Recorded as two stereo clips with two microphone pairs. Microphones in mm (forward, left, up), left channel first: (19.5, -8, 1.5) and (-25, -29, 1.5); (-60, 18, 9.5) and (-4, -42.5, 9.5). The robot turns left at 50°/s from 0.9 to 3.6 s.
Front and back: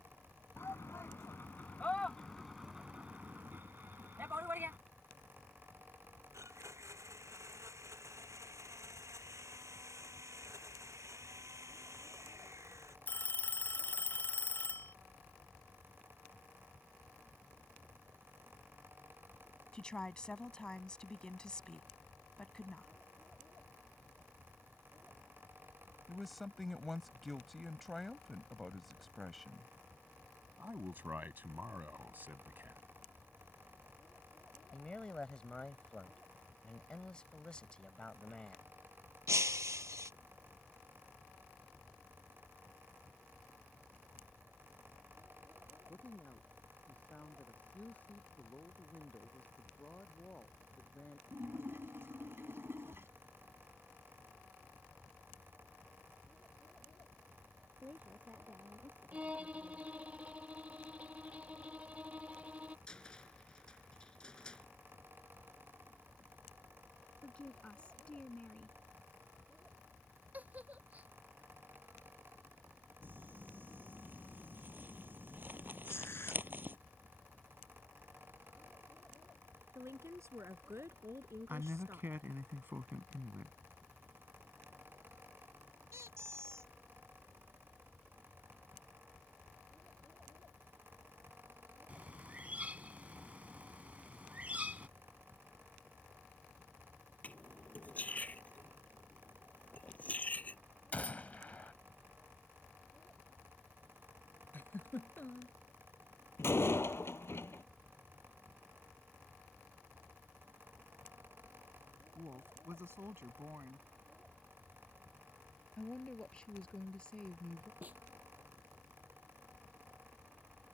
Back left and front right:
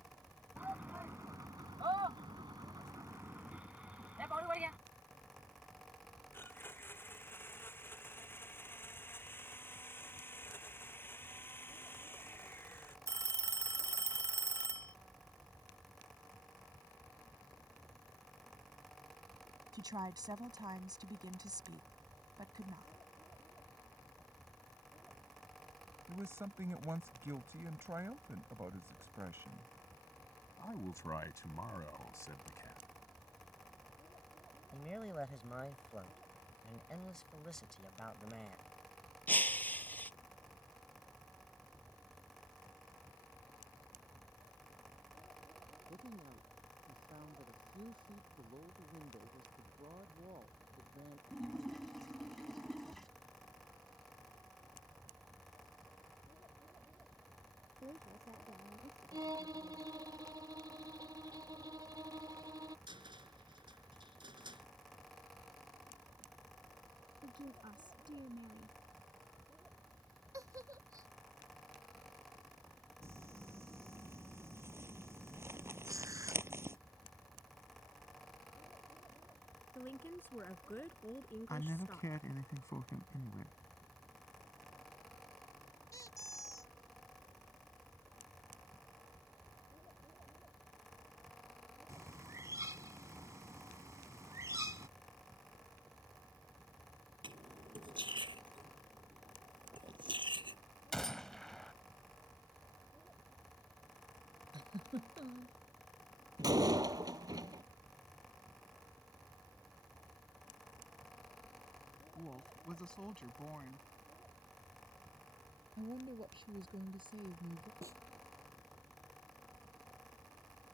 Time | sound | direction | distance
0.6 | a shout | 15° left | ?
6.3 | a blender | 165° right | ?
13.1 | a phone ringing | 5° right | ?
19.7 | a woman speaking | 45° right | ?
26.1 | a woman speaking | 65° right | ?
30.6 | a man speaking | 175° left | ?
34.7 | a man speaking | 60° left | ?
39.3 | breaking glass | 160° right | ?
45.9 | a woman speaking | 30° right | ?
51.3 | a splash | 140° right | ?
57.8 | a woman speaking | 95° right | ?
59.1 | a violin | 90° right | ?
62.9 | a cupboard door | 45° right | ?
67.2 | a woman speaking | 40° right | ?
70.3 | a giggle | 95° right | ?
73.0 | crumpling | 105° right | ?
75.8 | tearing paper | 5° right | ?
79.8 | a woman speaking | 165° right | ?
81.5 | a man speaking | 175° left | ?
85.9 | a squeak | straight behind | ?
91.9 | a bird | 95° right | ?
97.2 | cutlery clinking | 35° right | ?
100.9 | a gunshot | 55° left | ?
104.5 | a giggle | 20° right | ?
106.4 | a door slam | 5° right | ?
112.2 | a woman speaking | 150° right | ?
115.8 | a woman speaking | 45° right | ?
117.8 | a snare drum | 100° right | ?